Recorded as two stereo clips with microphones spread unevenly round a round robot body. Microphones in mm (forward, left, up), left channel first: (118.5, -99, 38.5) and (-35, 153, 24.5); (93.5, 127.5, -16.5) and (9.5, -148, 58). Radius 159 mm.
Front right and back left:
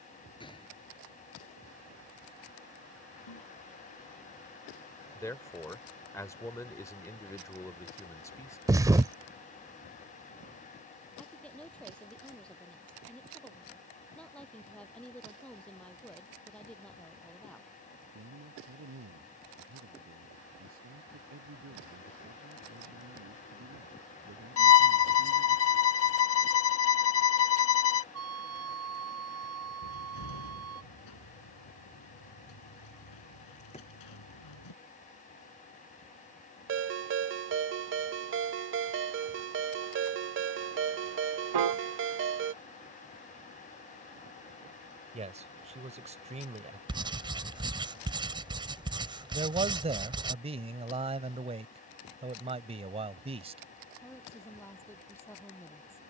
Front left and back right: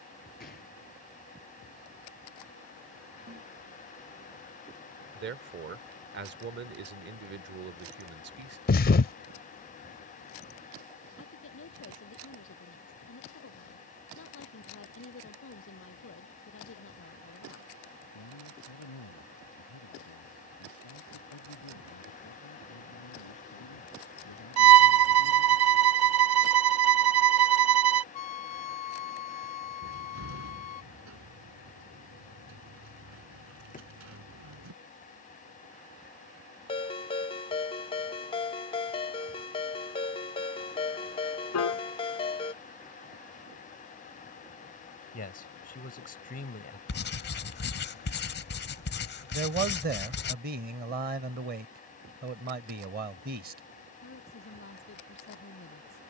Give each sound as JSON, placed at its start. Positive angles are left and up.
{"t": 0.4, "sound": "a gunshot", "azimuth_deg": 15}
{"t": 3.3, "sound": "a toilet flushing", "azimuth_deg": -45}
{"t": 5.2, "sound": "a man speaking", "azimuth_deg": -130}
{"t": 8.7, "sound": "a thud", "azimuth_deg": 50}
{"t": 11.2, "sound": "a woman speaking", "azimuth_deg": 30}
{"t": 18.1, "sound": "a man speaking", "azimuth_deg": 80}
{"t": 24.6, "sound": "a violin", "azimuth_deg": -75}
{"t": 28.1, "sound": "a trumpet", "azimuth_deg": 85}
{"t": 29.8, "sound": "a cupboard door", "azimuth_deg": -75}
{"t": 33.7, "sound": "a drawer", "azimuth_deg": 10}
{"t": 36.7, "sound": "a ringtone", "azimuth_deg": 115}
{"t": 41.5, "sound": "a piano", "azimuth_deg": 115}
{"t": 45.1, "sound": "a man speaking", "azimuth_deg": 70}
{"t": 46.9, "sound": "writing", "azimuth_deg": 50}
{"t": 49.3, "sound": "a man speaking", "azimuth_deg": -175}
{"t": 54.0, "sound": "a woman speaking", "azimuth_deg": 25}